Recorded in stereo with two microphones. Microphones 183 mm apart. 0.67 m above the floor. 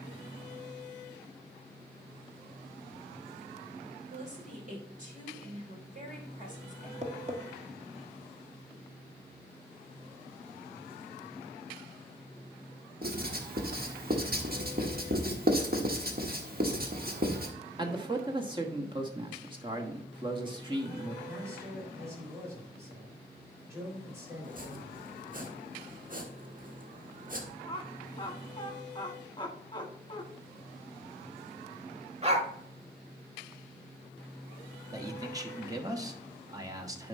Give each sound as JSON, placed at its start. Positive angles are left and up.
{"t": 4.1, "sound": "a woman speaking", "side_deg": -45, "distance_m": 2.5}
{"t": 7.0, "sound": "tapping", "side_deg": -40, "distance_m": 1.2}
{"t": 13.0, "sound": "writing", "side_deg": -55, "distance_m": 1.3}
{"t": 17.8, "sound": "a man speaking", "side_deg": -25, "distance_m": 1.2}
{"t": 21.2, "sound": "a man speaking", "side_deg": -15, "distance_m": 3.5}
{"t": 24.4, "sound": "chopping", "side_deg": -50, "distance_m": 1.4}
{"t": 27.6, "sound": "laughter", "side_deg": 25, "distance_m": 1.5}
{"t": 32.2, "sound": "a dog barking", "side_deg": -35, "distance_m": 1.0}
{"t": 34.9, "sound": "a man speaking", "side_deg": -20, "distance_m": 0.9}